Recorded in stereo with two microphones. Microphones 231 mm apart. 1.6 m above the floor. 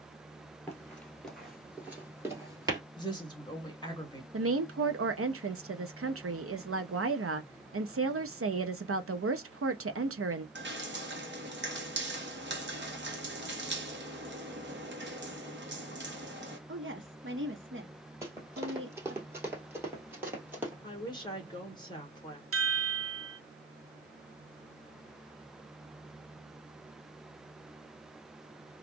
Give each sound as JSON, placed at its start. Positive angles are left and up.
{"t": 0.7, "sound": "running footsteps", "side_deg": 10, "distance_m": 1.6}
{"t": 3.0, "sound": "a woman speaking", "side_deg": 20, "distance_m": 1.6}
{"t": 4.3, "sound": "a woman speaking", "side_deg": -75, "distance_m": 0.5}
{"t": 10.6, "sound": "dripping", "side_deg": -55, "distance_m": 1.1}
{"t": 16.7, "sound": "a woman speaking", "side_deg": -60, "distance_m": 1.1}
{"t": 18.2, "sound": "running footsteps", "side_deg": -10, "distance_m": 1.7}
{"t": 20.8, "sound": "a woman speaking", "side_deg": 20, "distance_m": 1.5}
{"t": 22.5, "sound": "a chime", "side_deg": -75, "distance_m": 0.6}